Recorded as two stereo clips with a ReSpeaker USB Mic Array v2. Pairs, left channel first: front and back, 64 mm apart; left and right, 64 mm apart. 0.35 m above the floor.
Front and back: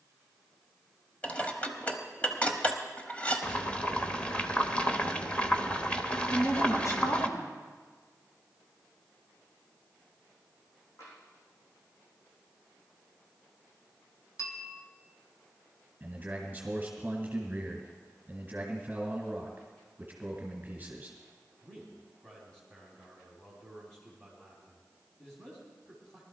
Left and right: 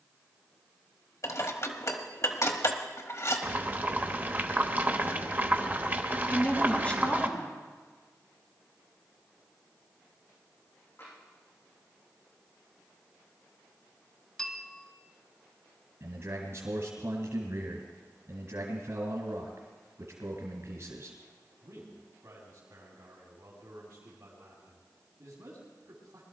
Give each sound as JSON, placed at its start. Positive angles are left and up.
{"t": 1.2, "sound": "dishes clattering", "azimuth_deg": 65, "distance_m": 1.1}
{"t": 3.4, "sound": "boiling", "azimuth_deg": -55, "distance_m": 0.9}
{"t": 6.3, "sound": "a woman speaking", "azimuth_deg": 25, "distance_m": 2.5}
{"t": 11.0, "sound": "tapping", "azimuth_deg": 40, "distance_m": 5.0}
{"t": 14.4, "sound": "a bell", "azimuth_deg": 5, "distance_m": 2.0}
{"t": 16.0, "sound": "a man speaking", "azimuth_deg": -110, "distance_m": 2.0}
{"t": 21.6, "sound": "a man speaking", "azimuth_deg": -75, "distance_m": 2.5}